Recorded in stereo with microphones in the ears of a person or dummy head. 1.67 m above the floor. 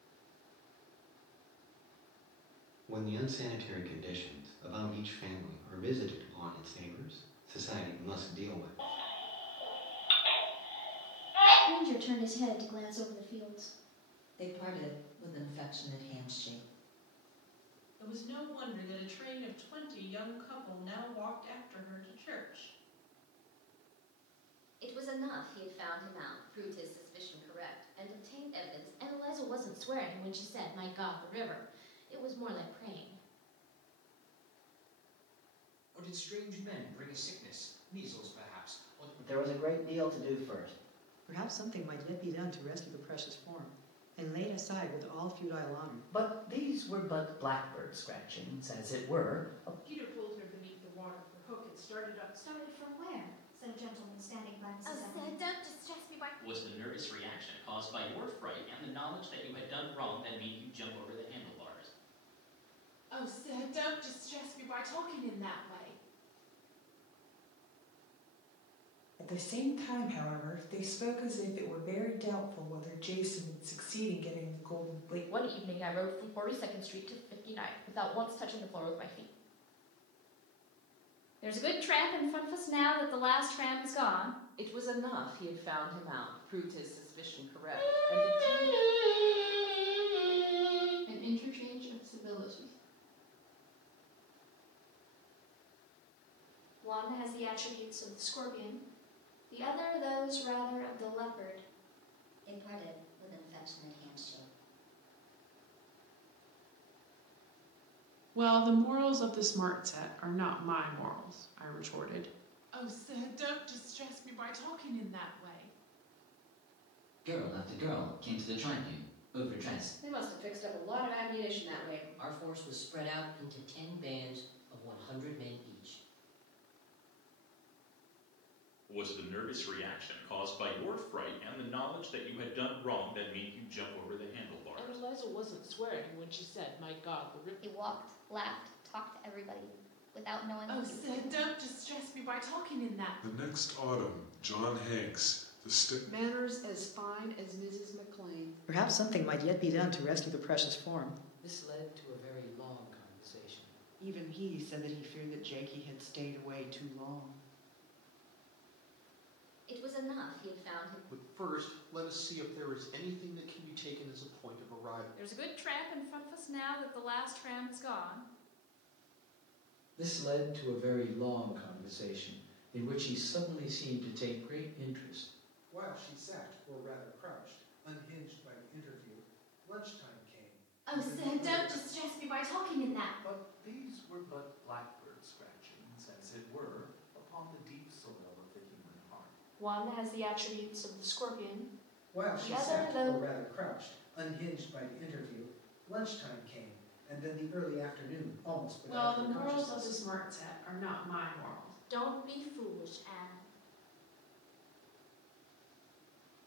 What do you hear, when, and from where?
2.9 s a man speaking: 40° right (ahead or behind), 0.9 m
8.8 s a baby crying: 35° left (ahead or behind), 1.2 m
11.7 s a woman speaking: 5° right (ahead or behind), 1.2 m
14.4 s a woman speaking: 40° left (ahead or behind), 1.9 m
18.0 s a woman speaking: 80° left, 1.8 m
24.8 s a woman speaking: 65° right (ahead or behind), 1.3 m
29.0 s a woman speaking: 60° right (ahead or behind), 1.0 m
35.9 s a man speaking: 70° right (ahead or behind), 2.5 m
39.2 s a man speaking: 10° right (ahead or behind), 1.4 m
41.3 s a man speaking: 80° right, 0.7 m
46.1 s a man speaking: 15° left (ahead or behind), 0.7 m
49.9 s a woman speaking: 15° left (ahead or behind), 1.5 m
52.3 s a woman speaking: 45° right (ahead or behind), 0.9 m
54.9 s a woman speaking: 15° left (ahead or behind), 0.5 m
56.4 s a man speaking: 5° right (ahead or behind), 1.8 m
63.1 s a woman speaking: 35° left (ahead or behind), 1.6 m
69.2 s a woman speaking: 30° left (ahead or behind), 1.2 m
75.3 s a woman speaking: 10° left (ahead or behind), 0.8 m
81.4 s a woman speaking: 30° left (ahead or behind), 0.5 m
84.6 s a woman speaking: 20° right (ahead or behind), 0.6 m
87.7 s singing: 5° left (ahead or behind), 1.1 m
91.1 s a woman speaking: 50° right (ahead or behind), 1.1 m
96.8 s a woman speaking: 65° left (ahead or behind), 1.1 m
102.5 s a woman speaking: 55° right (ahead or behind), 1.8 m
108.3 s a woman speaking: 85° right, 0.6 m
112.7 s a woman speaking: 65° right (ahead or behind), 0.8 m
117.2 s a man speaking: 75° right (ahead or behind), 1.5 m
120.0 s a woman speaking: 30° right (ahead or behind), 1.4 m
122.2 s a man speaking: 70° right (ahead or behind), 2 m
128.9 s a man speaking: 40° left (ahead or behind), 0.9 m
134.8 s a woman speaking: 35° left (ahead or behind), 0.6 m
137.6 s a woman speaking: centre (ahead or behind), 0.7 m
140.7 s a woman speaking: 45° right (ahead or behind), 0.7 m
143.2 s a man speaking: 85° left, 0.8 m
146.1 s a woman speaking: 25° right (ahead or behind), 0.5 m
148.7 s a man speaking: 70° left (ahead or behind), 0.5 m
151.4 s a man speaking: 75° left (ahead or behind), 0.8 m
154.0 s a woman speaking: 40° right (ahead or behind), 0.7 m
159.7 s a woman speaking: 60° right (ahead or behind), 1.1 m
161.1 s a man speaking: 20° right (ahead or behind), 0.7 m
165.2 s a woman speaking: 45° left (ahead or behind), 0.6 m
170.0 s a man speaking: 85° right, 2 m
175.7 s a man speaking: 40° right (ahead or behind), 1.5 m
180.9 s a woman speaking: 65° right (ahead or behind), 2.5 m
183.2 s a man speaking: 55° left (ahead or behind), 1.5 m
189.6 s a woman speaking: 10° right (ahead or behind), 0.8 m
192.1 s a man speaking: 5° left (ahead or behind), 1.7 m
198.9 s a woman speaking: 20° left (ahead or behind), 1.8 m
201.9 s a woman speaking: 70° left (ahead or behind), 0.9 m